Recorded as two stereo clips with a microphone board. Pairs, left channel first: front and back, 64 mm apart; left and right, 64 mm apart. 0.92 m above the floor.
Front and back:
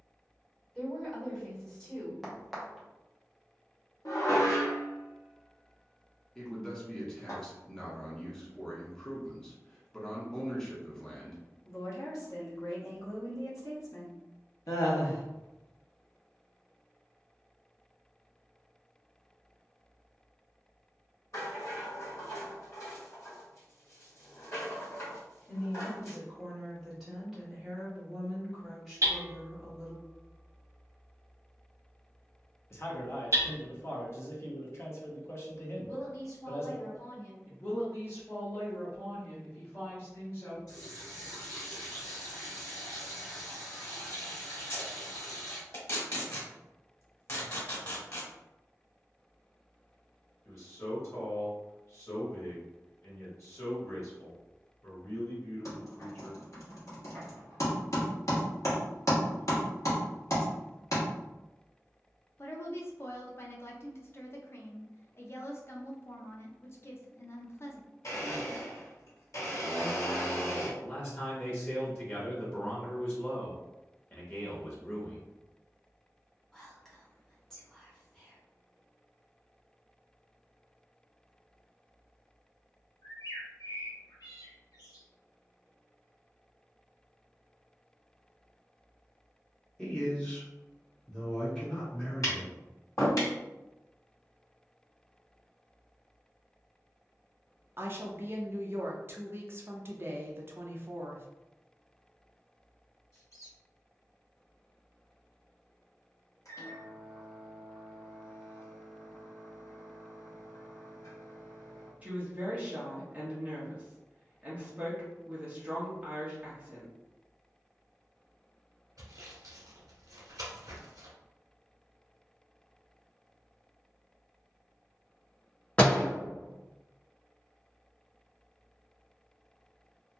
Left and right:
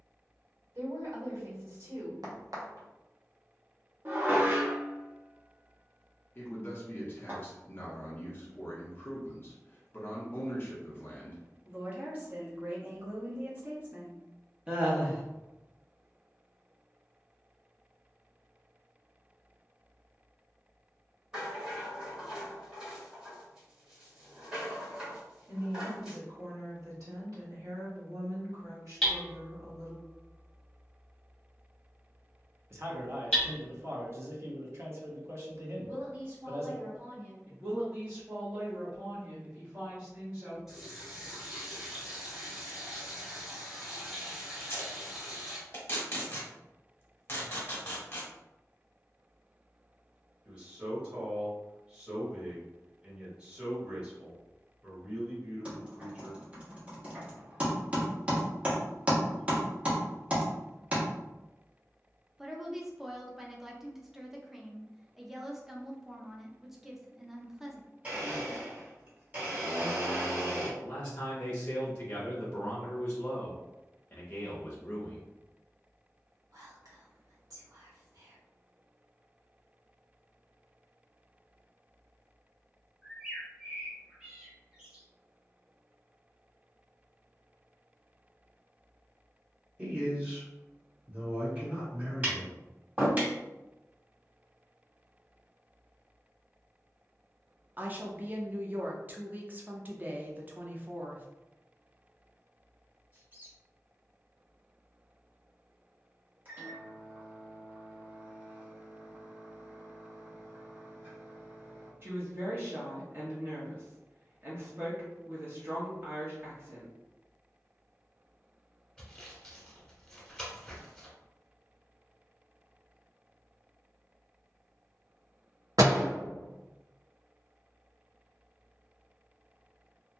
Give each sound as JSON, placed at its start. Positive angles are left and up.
{"t": 0.8, "sound": "a woman speaking", "azimuth_deg": -80, "distance_m": 1.7}
{"t": 2.2, "sound": "a crack", "azimuth_deg": -90, "distance_m": 0.9}
{"t": 4.0, "sound": "dishes clattering", "azimuth_deg": -35, "distance_m": 0.7}
{"t": 6.3, "sound": "a man speaking", "azimuth_deg": 75, "distance_m": 1.0}
{"t": 11.7, "sound": "a woman speaking", "azimuth_deg": -30, "distance_m": 1.1}
{"t": 14.7, "sound": "laughter", "azimuth_deg": -15, "distance_m": 0.9}
{"t": 21.3, "sound": "a rattle", "azimuth_deg": -20, "distance_m": 1.6}
{"t": 25.5, "sound": "a woman speaking", "azimuth_deg": -90, "distance_m": 1.7}
{"t": 29.0, "sound": "hammering", "azimuth_deg": 175, "distance_m": 0.9}
{"t": 32.7, "sound": "a man speaking", "azimuth_deg": -45, "distance_m": 0.9}
{"t": 35.8, "sound": "a woman speaking", "azimuth_deg": -30, "distance_m": 2.0}
{"t": 37.5, "sound": "a woman speaking", "azimuth_deg": -30, "distance_m": 1.2}
{"t": 40.7, "sound": "a running tap", "azimuth_deg": -10, "distance_m": 1.3}
{"t": 44.6, "sound": "tape being pulled", "azimuth_deg": 35, "distance_m": 1.2}
{"t": 50.5, "sound": "a man speaking", "azimuth_deg": -20, "distance_m": 1.6}
{"t": 55.6, "sound": "typing on a keyboard", "azimuth_deg": -20, "distance_m": 1.2}
{"t": 62.4, "sound": "a woman speaking", "azimuth_deg": -5, "distance_m": 0.5}
{"t": 68.0, "sound": "a blender", "azimuth_deg": -25, "distance_m": 1.9}
{"t": 70.8, "sound": "a man speaking", "azimuth_deg": 40, "distance_m": 0.7}
{"t": 76.5, "sound": "whispering", "azimuth_deg": -85, "distance_m": 1.3}
{"t": 83.0, "sound": "a bird", "azimuth_deg": -10, "distance_m": 1.0}
{"t": 89.8, "sound": "a man speaking", "azimuth_deg": -55, "distance_m": 1.0}
{"t": 92.2, "sound": "tapping", "azimuth_deg": -30, "distance_m": 1.8}
{"t": 97.8, "sound": "a woman speaking", "azimuth_deg": -140, "distance_m": 0.5}
{"t": 103.1, "sound": "a squeak", "azimuth_deg": -35, "distance_m": 1.9}
{"t": 106.5, "sound": "a microwave", "azimuth_deg": -30, "distance_m": 1.0}
{"t": 112.0, "sound": "a woman speaking", "azimuth_deg": -120, "distance_m": 0.9}
{"t": 119.0, "sound": "sawing", "azimuth_deg": 175, "distance_m": 1.1}
{"t": 125.8, "sound": "a door slam", "azimuth_deg": -70, "distance_m": 1.0}